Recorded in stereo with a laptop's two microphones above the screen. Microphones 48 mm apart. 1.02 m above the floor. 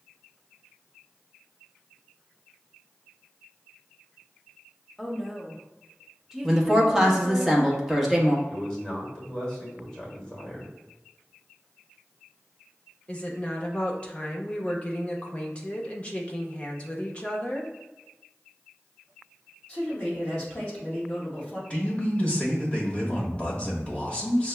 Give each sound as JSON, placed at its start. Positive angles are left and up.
{"t": 5.0, "sound": "a woman speaking", "side_deg": -5, "distance_m": 1.2}
{"t": 6.4, "sound": "a woman speaking", "side_deg": -5, "distance_m": 1.0}
{"t": 8.5, "sound": "a man speaking", "side_deg": 15, "distance_m": 1.8}
{"t": 13.1, "sound": "a woman speaking", "side_deg": 25, "distance_m": 0.8}
{"t": 19.7, "sound": "a man speaking", "side_deg": 20, "distance_m": 1.9}
{"t": 21.7, "sound": "a man speaking", "side_deg": 25, "distance_m": 1.3}